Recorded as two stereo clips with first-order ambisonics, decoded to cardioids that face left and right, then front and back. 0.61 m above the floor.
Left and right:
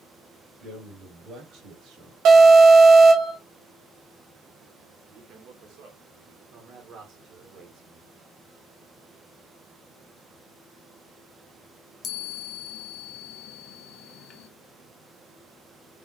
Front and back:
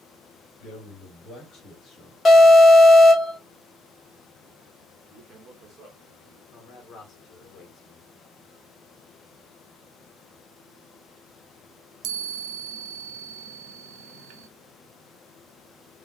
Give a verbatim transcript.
Go to the blacksmith shop. You can look this up. Conrad Rossi awaits me.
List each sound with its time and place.
0.6 s a man speaking: 35° right, 1.8 m; by 2.1 s 60° right, 2.5 m
2.2 s an alarm: 70° right, 1.4 m
5.1 s a man speaking: 115° right, 1.6 m
6.5 s a man speaking: 50° right, 1.8 m
12.0 s a chime: 150° left, 1.0 m